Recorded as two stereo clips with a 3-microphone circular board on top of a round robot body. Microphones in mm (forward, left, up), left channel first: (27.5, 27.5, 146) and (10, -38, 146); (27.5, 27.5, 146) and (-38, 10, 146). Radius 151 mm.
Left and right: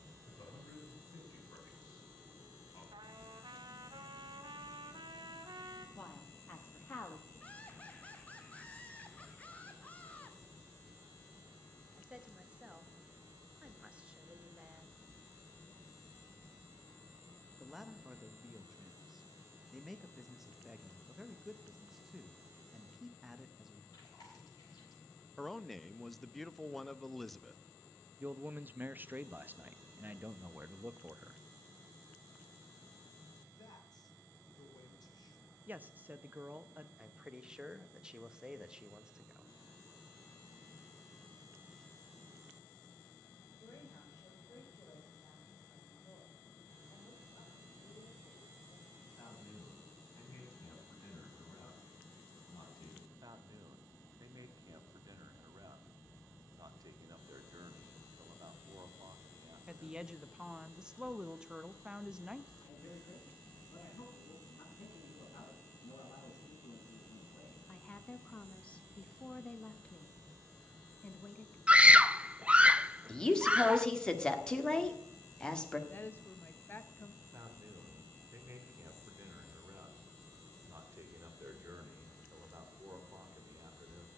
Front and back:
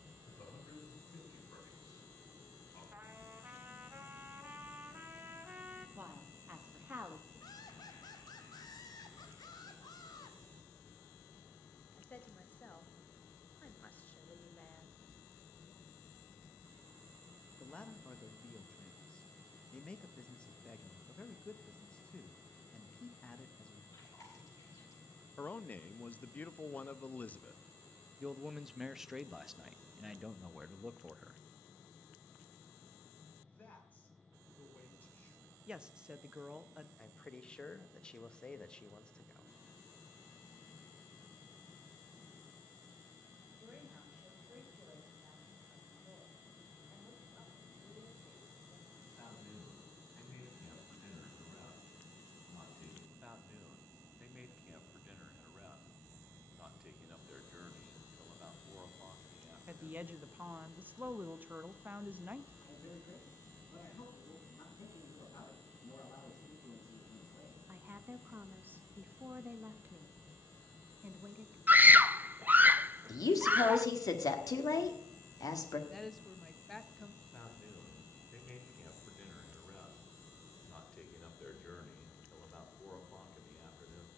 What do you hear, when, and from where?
0.3 s a man speaking: 50° left, 7 m
2.9 s a trumpet: 100° right, 0.8 m
6.0 s a woman speaking: 130° left, 1.1 m
7.4 s laughter: 5° left, 1.9 m
11.9 s a woman speaking: 40° right, 1.3 m
17.6 s a man speaking: 30° right, 1.0 m
23.9 s chewing: 55° left, 7.5 m
25.4 s a man speaking: 10° right, 0.6 m
28.2 s a man speaking: 85° right, 0.6 m
33.4 s a man speaking: 80° left, 3 m
35.7 s a man speaking: 105° right, 0.6 m
37.0 s a man speaking: 45° right, 1.0 m
43.5 s a woman speaking: 115° left, 4.5 m
49.1 s a man speaking: 75° left, 6 m
53.1 s a man speaking: 90° right, 1.3 m
59.7 s a woman speaking: 170° right, 0.6 m
62.6 s a man speaking: 55° left, 6.5 m
67.7 s a woman speaking: 140° left, 0.9 m
71.7 s a scream: 155° right, 0.7 m
73.1 s a woman speaking: straight ahead, 1.7 m
75.9 s a woman speaking: 105° left, 0.7 m
77.2 s a man speaking: 60° right, 2 m